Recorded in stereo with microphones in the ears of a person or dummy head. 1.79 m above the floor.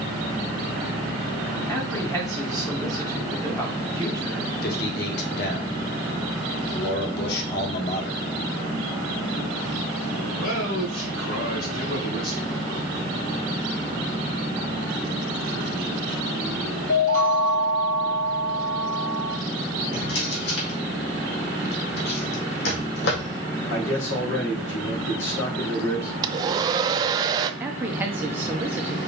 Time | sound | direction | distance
1.7 | a man speaking | 15° left (ahead or behind) | 2.5 m
4.6 | a man speaking | 60° left (ahead or behind) | 2 m
10.4 | a man speaking | 60° left (ahead or behind) | 2.5 m
16.9 | a chime | 75° left (ahead or behind) | 4.5 m
19.9 | a drawer | 60° left (ahead or behind) | 2 m
23.7 | a man speaking | 75° left (ahead or behind) | 3 m
26.2 | a hair dryer | 30° right (ahead or behind) | 0.6 m
27.6 | a man speaking | 15° right (ahead or behind) | 1.0 m